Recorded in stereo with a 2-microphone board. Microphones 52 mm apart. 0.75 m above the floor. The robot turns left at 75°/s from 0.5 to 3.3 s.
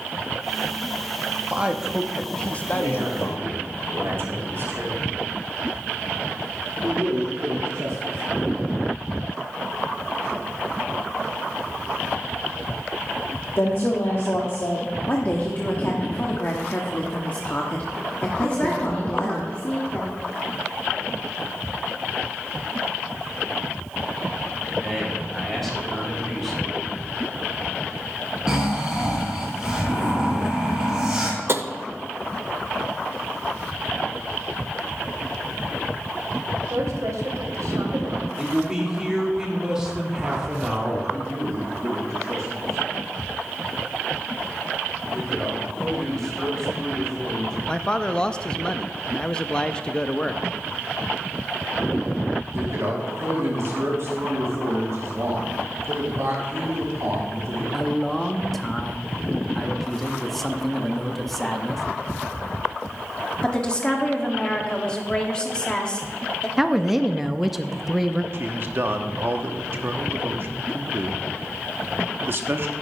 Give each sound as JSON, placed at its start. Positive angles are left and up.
{"t": 1.3, "sound": "a man speaking", "azimuth_deg": -125, "distance_m": 1.0}
{"t": 2.7, "sound": "a man speaking", "azimuth_deg": -80, "distance_m": 4.0}
{"t": 6.8, "sound": "a man speaking", "side_deg": -65, "distance_m": 1.8}
{"t": 13.6, "sound": "a woman speaking", "side_deg": 60, "distance_m": 1.5}
{"t": 15.1, "sound": "a woman speaking", "side_deg": 35, "distance_m": 1.2}
{"t": 18.4, "sound": "a woman speaking", "side_deg": 30, "distance_m": 1.8}
{"t": 24.8, "sound": "a man speaking", "side_deg": 5, "distance_m": 4.0}
{"t": 28.5, "sound": "snoring", "side_deg": -15, "distance_m": 4.0}
{"t": 31.5, "sound": "tapping", "side_deg": -55, "distance_m": 0.7}
{"t": 36.7, "sound": "a woman speaking", "side_deg": -80, "distance_m": 2.5}
{"t": 38.4, "sound": "a man speaking", "side_deg": -15, "distance_m": 1.8}
{"t": 41.1, "sound": "a man speaking", "side_deg": -80, "distance_m": 3.5}
{"t": 45.1, "sound": "a man speaking", "side_deg": 10, "distance_m": 4.5}
{"t": 47.7, "sound": "a man speaking", "side_deg": 20, "distance_m": 0.5}
{"t": 52.5, "sound": "a man speaking", "side_deg": -65, "distance_m": 4.0}
{"t": 57.7, "sound": "a man speaking", "side_deg": 5, "distance_m": 1.1}
{"t": 63.4, "sound": "a woman speaking", "side_deg": 20, "distance_m": 1.9}
{"t": 66.6, "sound": "a woman speaking", "side_deg": -5, "distance_m": 0.6}
{"t": 68.3, "sound": "a man speaking", "side_deg": -45, "distance_m": 1.1}